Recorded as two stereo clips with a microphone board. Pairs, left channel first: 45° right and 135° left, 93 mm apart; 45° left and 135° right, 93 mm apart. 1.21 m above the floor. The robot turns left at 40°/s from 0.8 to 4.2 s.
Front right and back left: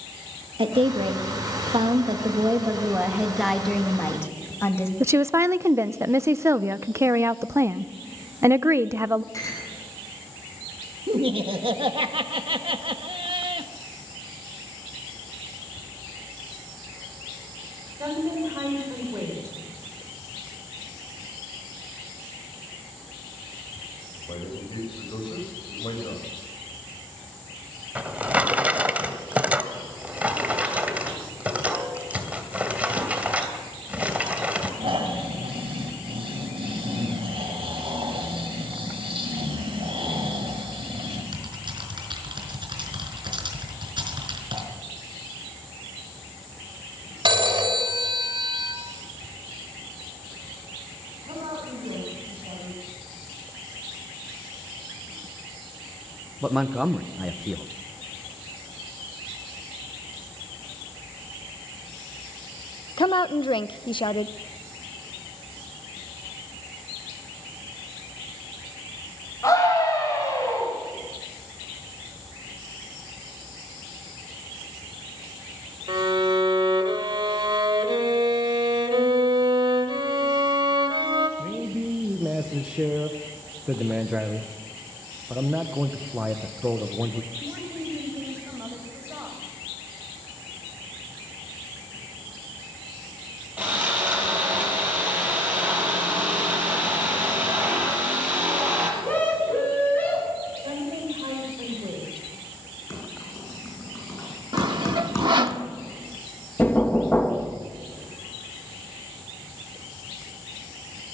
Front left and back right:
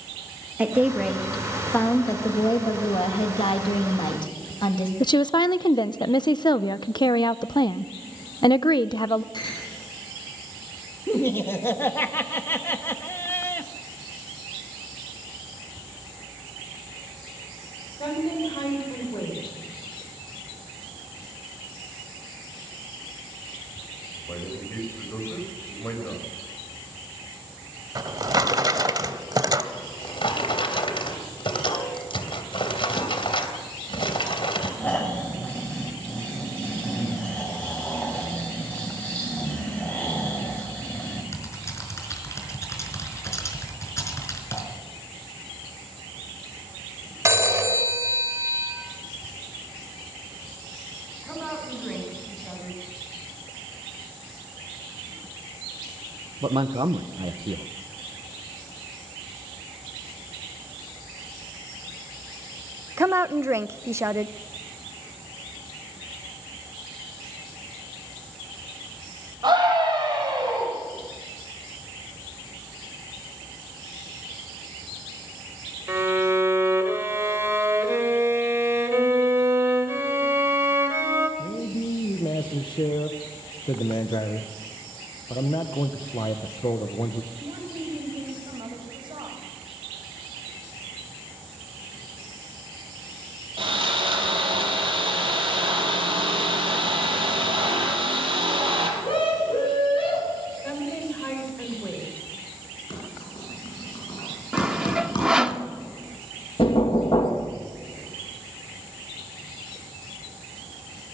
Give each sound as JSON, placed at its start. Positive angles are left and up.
{"t": 0.6, "sound": "a woman speaking", "azimuth_deg": 150, "distance_m": 2.0}
{"t": 5.0, "sound": "a woman speaking", "azimuth_deg": 75, "distance_m": 0.6}
{"t": 9.3, "sound": "a clink", "azimuth_deg": 10, "distance_m": 9.5}
{"t": 11.1, "sound": "laughter", "azimuth_deg": 110, "distance_m": 1.5}
{"t": 18.0, "sound": "a woman speaking", "azimuth_deg": 75, "distance_m": 5.0}
{"t": 24.2, "sound": "a man speaking", "azimuth_deg": -15, "distance_m": 5.5}
{"t": 27.9, "sound": "a drawer", "azimuth_deg": -155, "distance_m": 1.4}
{"t": 29.7, "sound": "a drawer", "azimuth_deg": 60, "distance_m": 2.5}
{"t": 34.8, "sound": "snoring", "azimuth_deg": 115, "distance_m": 7.0}
{"t": 41.3, "sound": "typing on a keyboard", "azimuth_deg": 105, "distance_m": 4.5}
{"t": 47.2, "sound": "a phone ringing", "azimuth_deg": 165, "distance_m": 6.0}
{"t": 51.2, "sound": "a woman speaking", "azimuth_deg": 125, "distance_m": 6.5}
{"t": 56.4, "sound": "a man speaking", "azimuth_deg": -135, "distance_m": 0.9}
{"t": 63.0, "sound": "a woman speaking", "azimuth_deg": -75, "distance_m": 0.5}
{"t": 69.4, "sound": "a scream", "azimuth_deg": -100, "distance_m": 7.5}
{"t": 75.9, "sound": "a violin", "azimuth_deg": 165, "distance_m": 2.5}
{"t": 81.4, "sound": "a man speaking", "azimuth_deg": 60, "distance_m": 1.1}
{"t": 87.3, "sound": "a woman speaking", "azimuth_deg": -160, "distance_m": 6.5}
{"t": 93.6, "sound": "sawing", "azimuth_deg": -150, "distance_m": 6.0}
{"t": 99.0, "sound": "a scream", "azimuth_deg": 25, "distance_m": 10.0}
{"t": 100.6, "sound": "a woman speaking", "azimuth_deg": 115, "distance_m": 4.5}
{"t": 102.9, "sound": "typing on a keyboard", "azimuth_deg": 10, "distance_m": 8.0}
{"t": 104.5, "sound": "sawing", "azimuth_deg": 145, "distance_m": 1.0}
{"t": 106.6, "sound": "knocking", "azimuth_deg": 25, "distance_m": 1.5}